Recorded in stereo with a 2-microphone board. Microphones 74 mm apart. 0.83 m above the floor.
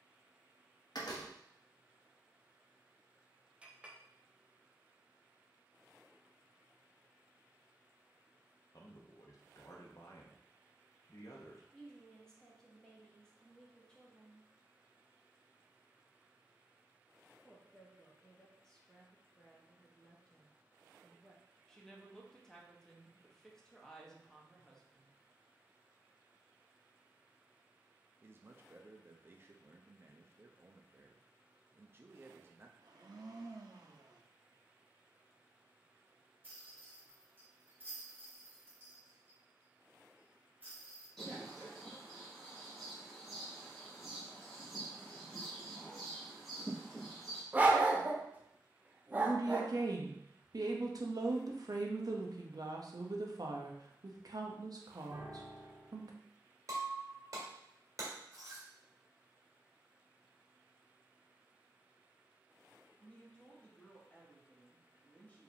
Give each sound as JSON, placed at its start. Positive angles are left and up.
{"t": 0.9, "sound": "a door slam", "side_deg": 60, "distance_m": 0.9}
{"t": 3.6, "sound": "a clink", "side_deg": -15, "distance_m": 0.6}
{"t": 8.7, "sound": "a man speaking", "side_deg": 45, "distance_m": 0.6}
{"t": 11.7, "sound": "a woman speaking", "side_deg": 10, "distance_m": 1.2}
{"t": 17.4, "sound": "a woman speaking", "side_deg": 5, "distance_m": 0.9}
{"t": 21.7, "sound": "a woman speaking", "side_deg": 5, "distance_m": 0.9}
{"t": 28.2, "sound": "a man speaking", "side_deg": -30, "distance_m": 0.5}
{"t": 32.8, "sound": "a blender", "side_deg": -60, "distance_m": 0.6}
{"t": 36.4, "sound": "a rattle", "side_deg": -25, "distance_m": 1.3}
{"t": 41.2, "sound": "a bird", "side_deg": 0, "distance_m": 1.4}
{"t": 47.5, "sound": "a dog barking", "side_deg": -20, "distance_m": 0.5}
{"t": 49.1, "sound": "a woman speaking", "side_deg": -55, "distance_m": 0.7}
{"t": 55.1, "sound": "a piano", "side_deg": -35, "distance_m": 0.7}
{"t": 56.7, "sound": "breaking glass", "side_deg": -50, "distance_m": 1.6}
{"t": 63.0, "sound": "a woman speaking", "side_deg": 20, "distance_m": 1.4}